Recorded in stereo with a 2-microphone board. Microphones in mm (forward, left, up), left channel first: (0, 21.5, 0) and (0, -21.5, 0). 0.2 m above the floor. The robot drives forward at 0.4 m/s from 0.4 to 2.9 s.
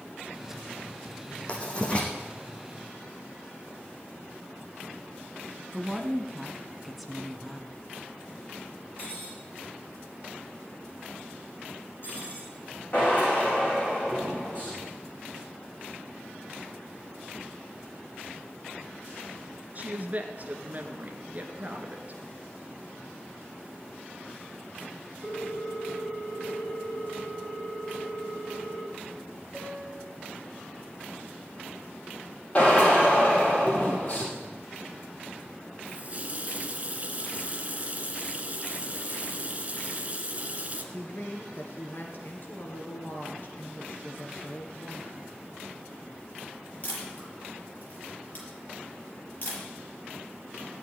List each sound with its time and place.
1.5 s writing: 30° left (ahead or behind), 3.5 m
5.7 s a woman speaking: centre (ahead or behind), 1.6 m
9.0 s cutlery clinking: 45° left (ahead or behind), 6.5 m
12.9 s a drill: 35° left (ahead or behind), 7 m
19.8 s a woman speaking: 40° right (ahead or behind), 2.5 m
25.2 s a ringtone: 25° left (ahead or behind), 6 m
29.5 s a piano: 20° left (ahead or behind), 9 m
32.5 s a drill: 35° left (ahead or behind), 5.5 m
35.9 s a running tap: 30° right (ahead or behind), 1.6 m
40.9 s a woman speaking: 55° left (ahead or behind), 3 m
46.8 s a camera shutter: 35° left (ahead or behind), 5.5 m